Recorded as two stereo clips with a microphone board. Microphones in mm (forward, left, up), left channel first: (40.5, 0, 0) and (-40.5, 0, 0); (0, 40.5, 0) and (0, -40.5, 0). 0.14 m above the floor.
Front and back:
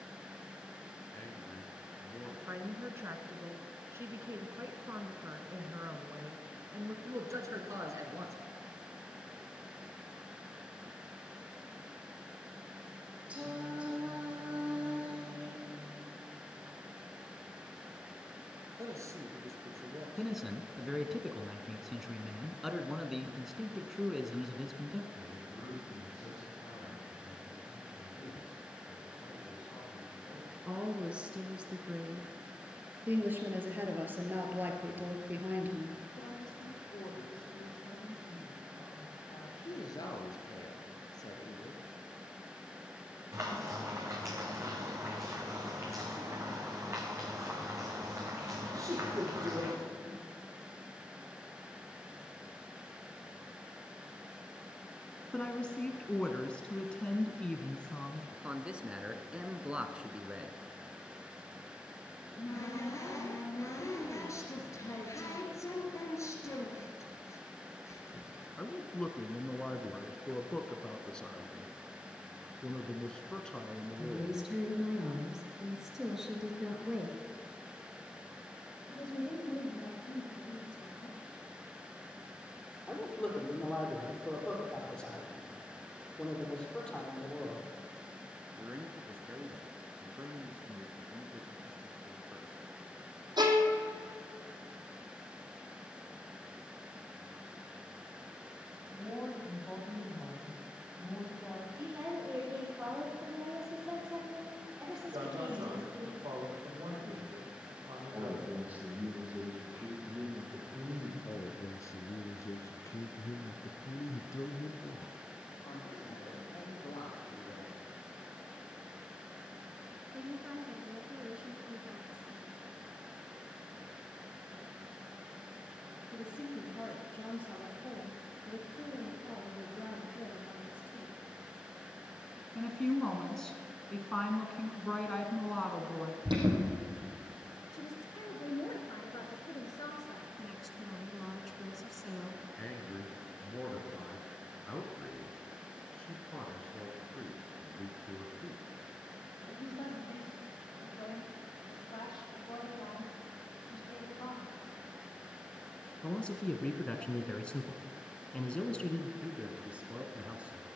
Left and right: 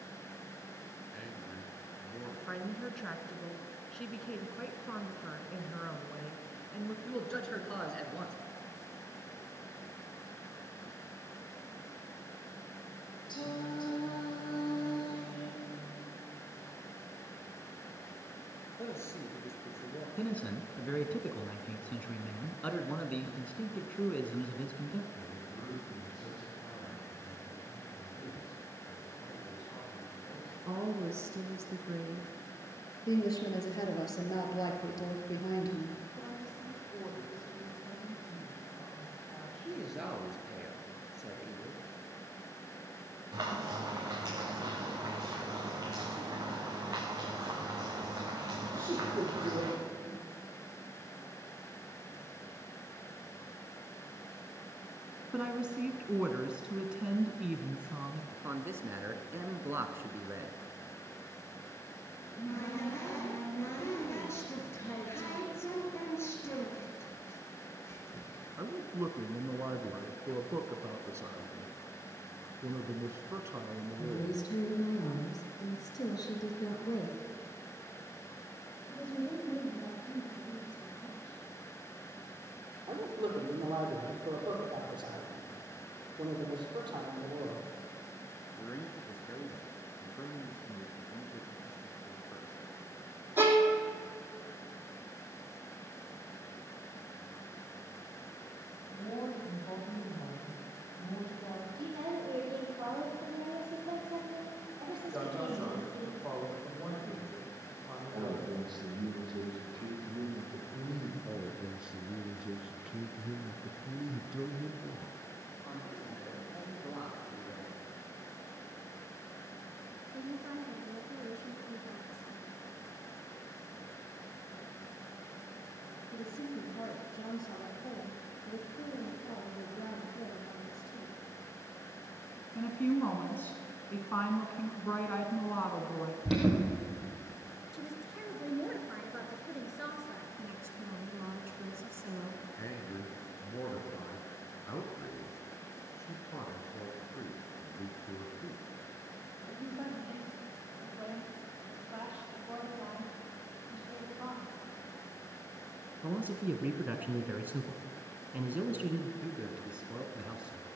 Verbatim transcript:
Finding her tractable, she became quite fond of her in her own way, and would You will judge her fond at once. Let us see who this preacher was. Tennyson, a very typical nineteenth century man, uttered one of the instinctive truisms of his contemporary. All were as still as the grave. The Englishman is ahead of us and not likely to look behind him. He is always there, said Edith. She could do it. But I received orders to attend evensong. On this matter, M. Block should be read. I went looking in the library for a book about this island, one of the most fertile in the world. I raised her in my arms, and still she did not wake. I went looking in the library for a book about this island, one of the most fertile in the world. We arranged it this very day, and bringing this news was one of the contestants for the first. More involving the mind, more thought. Do you know that we are being followed from various effects ever since the days? We're followed from one agent upon another. All against the realization, treat him like the queen. All against the realization, treat him like the queen who threw him off. On this matter, M. Block should be read. Signifying by direct relations to prophecy. With a sinking heart, John saw the whole, the clear and fall of the brown hair upon his teeth. In a few moments, a fine-looking, bright-eyed mulatto boy. She was terribly mortified about the pudding salsa. Next morning, large bills of sale. Angry, mortified, outraged, she fought herself free and leaped to her feet. It was but a beast, a glance, a flash before the eye, and she was gone. Philosophy of reproduction is very simple, and is illustrated through good to the spoiled and house servant.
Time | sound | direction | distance
1.1 | a man speaking | 10° left | 1.7 m
2.5 | a woman speaking | 165° left | 1.4 m
7.0 | a man speaking | 165° left | 1.8 m
13.3 | singing | 105° left | 4 m
18.8 | a man speaking | 140° left | 2 m
20.2 | a man speaking | 100° left | 1.0 m
25.1 | a man speaking | 35° left | 7 m
30.6 | a woman speaking | 115° right | 1.2 m
33.1 | a woman speaking | 115° left | 2 m
36.2 | a woman speaking | straight ahead | 4.5 m
39.6 | a woman speaking | 5° right | 2 m
43.3 | frying | 130° right | 4 m
48.7 | a woman speaking | 140° right | 4 m
55.3 | a woman speaking | 45° right | 1.1 m
58.3 | a man speaking | 115° right | 1.2 m
62.2 | a cupboard door | 40° left | 2.5 m
68.6 | a man speaking | 75° right | 1.3 m
74.0 | a woman speaking | 95° left | 2 m
78.9 | a woman speaking | 15° left | 5.5 m
82.9 | a man speaking | 80° right | 4 m
88.6 | a man speaking | 135° left | 1.3 m
93.4 | a violin | 155° right | 2.5 m
98.9 | a woman speaking | 75° left | 5.5 m
101.8 | a woman speaking | 120° right | 4.5 m
105.1 | a man speaking | 175° right | 7 m
108.1 | a man speaking | 110° right | 4 m
111.2 | a man speaking | 15° right | 1.4 m
115.5 | a man speaking | 10° left | 5.5 m
120.1 | a woman speaking | 115° right | 1.3 m
126.1 | a woman speaking | 60° left | 3 m
132.6 | a woman speaking | 70° left | 1.5 m
136.2 | an alarm | 175° right | 6 m
137.7 | a woman speaking | 5° right | 1.9 m
140.4 | a woman speaking | 90° right | 1.5 m
142.6 | a man speaking | 70° left | 1.6 m
149.5 | a woman speaking | 20° right | 4.5 m
156.0 | a man speaking | 60° right | 1.3 m
159.2 | a man speaking | 140° right | 1.3 m